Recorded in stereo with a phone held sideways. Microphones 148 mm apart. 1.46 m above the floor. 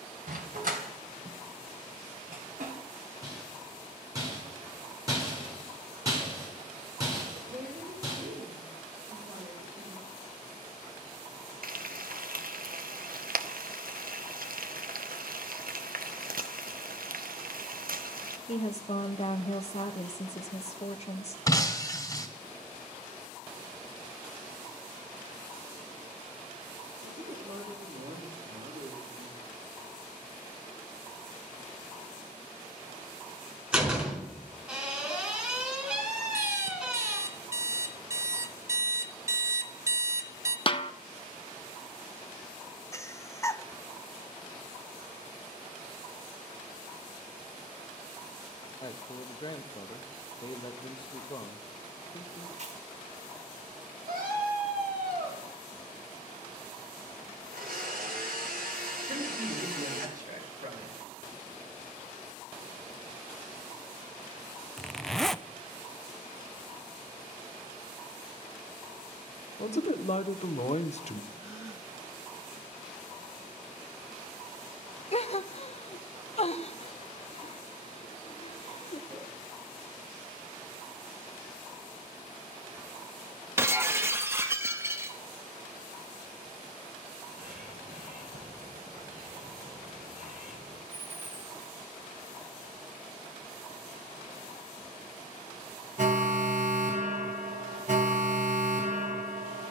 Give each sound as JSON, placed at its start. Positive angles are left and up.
{"t": 0.3, "sound": "a dog barking", "side_deg": -70, "distance_m": 2.5}
{"t": 3.2, "sound": "a rattle", "side_deg": -25, "distance_m": 7.0}
{"t": 7.3, "sound": "a woman speaking", "side_deg": -80, "distance_m": 6.5}
{"t": 11.6, "sound": "frying", "side_deg": -75, "distance_m": 0.8}
{"t": 18.5, "sound": "a woman speaking", "side_deg": 45, "distance_m": 0.9}
{"t": 21.5, "sound": "breaking glass", "side_deg": 20, "distance_m": 1.7}
{"t": 27.0, "sound": "a man speaking", "side_deg": -75, "distance_m": 3.0}
{"t": 33.7, "sound": "a door slam", "side_deg": -10, "distance_m": 4.5}
{"t": 36.3, "sound": "an alarm clock", "side_deg": -20, "distance_m": 0.7}
{"t": 40.7, "sound": "a snare drum", "side_deg": 40, "distance_m": 0.9}
{"t": 42.9, "sound": "breathing", "side_deg": 20, "distance_m": 0.7}
{"t": 48.8, "sound": "a man speaking", "side_deg": 35, "distance_m": 0.7}
{"t": 52.6, "sound": "chewing", "side_deg": -50, "distance_m": 1.8}
{"t": 54.1, "sound": "a scream", "side_deg": -70, "distance_m": 3.5}
{"t": 57.5, "sound": "a blender", "side_deg": -75, "distance_m": 2.5}
{"t": 59.1, "sound": "a man speaking", "side_deg": -70, "distance_m": 5.0}
{"t": 64.8, "sound": "a zipper", "side_deg": 0, "distance_m": 0.5}
{"t": 69.6, "sound": "a man speaking", "side_deg": 50, "distance_m": 0.9}
{"t": 71.3, "sound": "a gasp", "side_deg": -45, "distance_m": 3.0}
{"t": 75.1, "sound": "a gasp", "side_deg": 45, "distance_m": 0.6}
{"t": 79.1, "sound": "a pop", "side_deg": -65, "distance_m": 6.0}
{"t": 83.6, "sound": "breaking glass", "side_deg": -15, "distance_m": 0.9}
{"t": 87.4, "sound": "a bird", "side_deg": -80, "distance_m": 3.5}
{"t": 90.9, "sound": "a dropped coin", "side_deg": -50, "distance_m": 3.5}
{"t": 96.0, "sound": "an alarm", "side_deg": -55, "distance_m": 1.9}